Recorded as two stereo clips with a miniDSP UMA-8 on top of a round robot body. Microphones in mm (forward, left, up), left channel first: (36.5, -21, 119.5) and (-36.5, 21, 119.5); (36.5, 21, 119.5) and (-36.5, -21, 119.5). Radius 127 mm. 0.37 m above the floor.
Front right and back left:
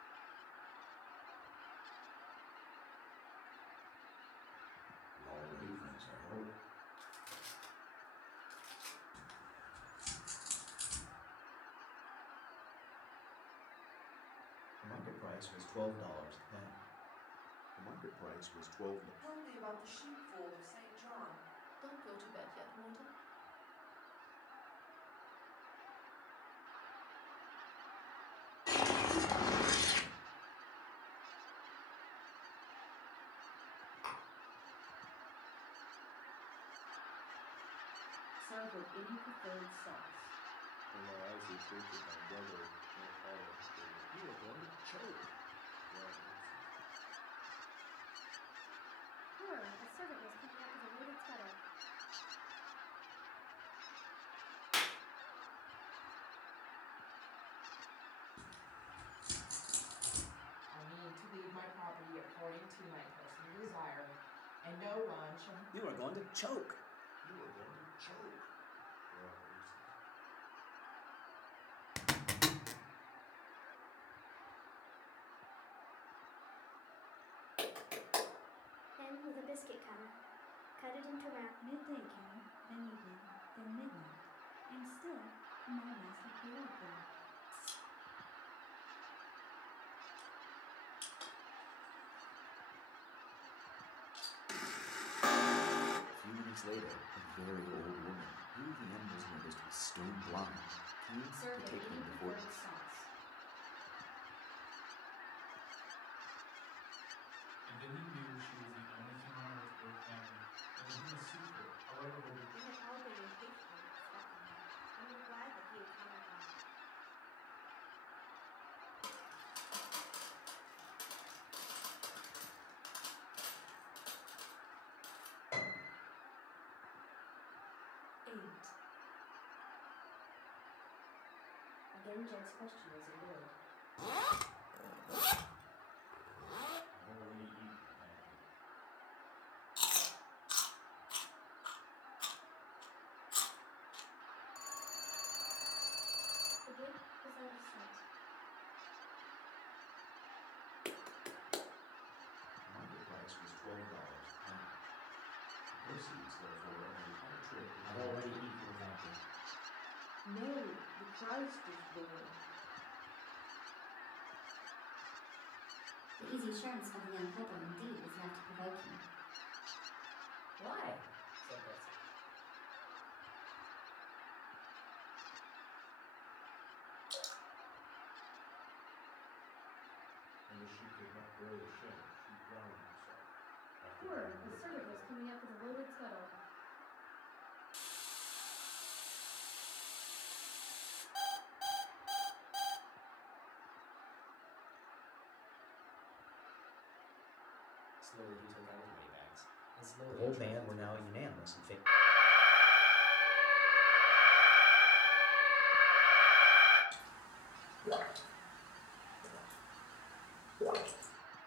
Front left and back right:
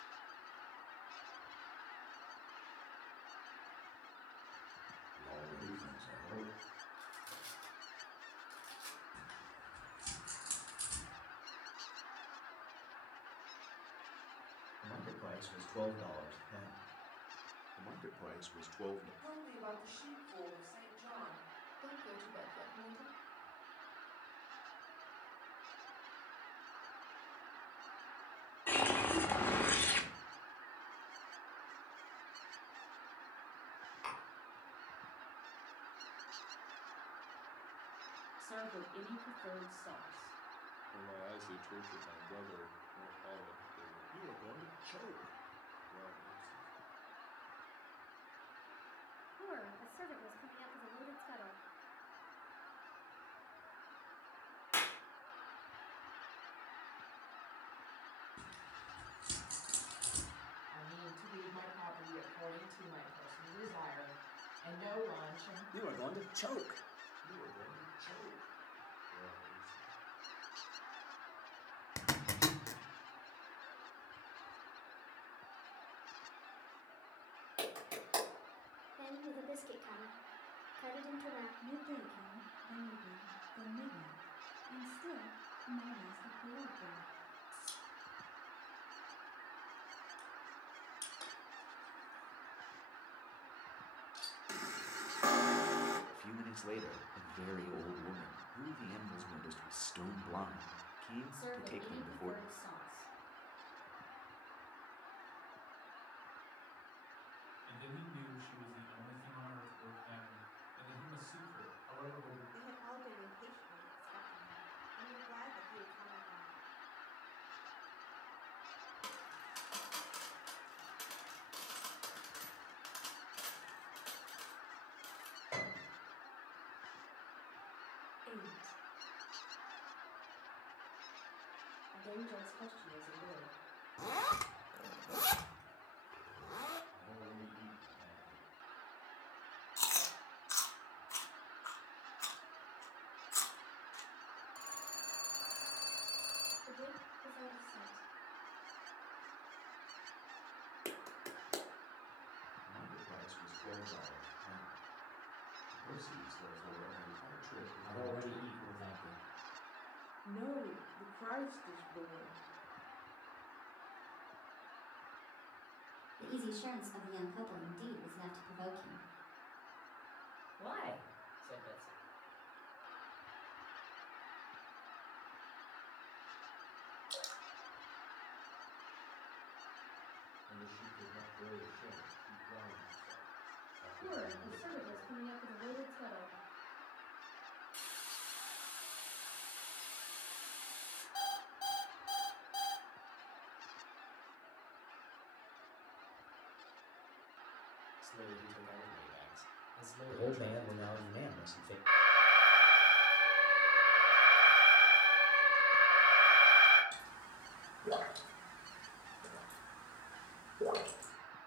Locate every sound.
5.2 s a man speaking: 130° right, 4 m
7.0 s crushing: 115° right, 3 m
9.1 s tearing paper: 120° right, 4 m
14.8 s a man speaking: 45° right, 2.5 m
17.8 s a man speaking: 65° right, 1.0 m
19.2 s a woman speaking: 125° right, 4 m
21.8 s a woman speaking: 120° right, 2.5 m
28.7 s a whoosh: 25° right, 1.2 m
34.0 s tapping: 70° right, 2.5 m
38.4 s a woman speaking: 60° right, 1.4 m
40.9 s a man speaking: 50° right, 1.0 m
44.1 s a man speaking: 90° right, 1.1 m
49.4 s a woman speaking: 5° right, 1.2 m
54.7 s a clap: 55° left, 0.8 m
58.4 s tearing paper: 165° right, 3.5 m
60.7 s a woman speaking: 160° right, 3.5 m
65.7 s a man speaking: 5° left, 0.9 m
67.2 s a man speaking: 10° right, 2.5 m
72.0 s a zipper: 60° left, 0.7 m
77.6 s a clap: 135° right, 3.5 m
79.0 s a woman speaking: 155° right, 1.7 m
81.6 s a woman speaking: 110° right, 1.4 m
87.5 s a pop: 20° right, 3 m
94.5 s a chime: 115° right, 1.2 m
96.1 s a man speaking: 45° right, 1.0 m
101.3 s a woman speaking: 10° left, 2.5 m
107.7 s a man speaking: 120° right, 4 m
112.5 s a woman speaking: 100° right, 1.4 m
119.0 s a dropped coin: 65° right, 1.6 m
125.5 s a piano: 90° right, 2.5 m
128.2 s a woman speaking: 45° right, 2.5 m
131.9 s a woman speaking: 10° right, 2 m
134.0 s a zipper: 10° right, 0.7 m
136.9 s a man speaking: 135° right, 4 m
139.8 s chewing: 20° right, 1.0 m
144.6 s a phone ringing: 20° left, 1.6 m
146.7 s a woman speaking: 170° right, 3.5 m
150.8 s a clap: 135° right, 1.3 m
152.7 s a man speaking: 5° right, 2.5 m
157.8 s a man speaking: straight ahead, 1.6 m
160.2 s a woman speaking: 30° right, 1.1 m
166.2 s a woman speaking: 140° right, 2 m
170.6 s a man speaking: 45° right, 2.5 m
177.1 s dripping: 175° right, 1.4 m
180.5 s a man speaking: straight ahead, 3 m
184.0 s a woman speaking: 150° right, 2.5 m
187.7 s frying: 45° right, 0.9 m
191.2 s an alarm clock: 65° left, 0.7 m
198.0 s a man speaking: 170° right, 1.7 m
200.1 s a man speaking: 20° left, 1.6 m
201.9 s an alarm: 135° right, 4 m
206.9 s a pop: 130° right, 3 m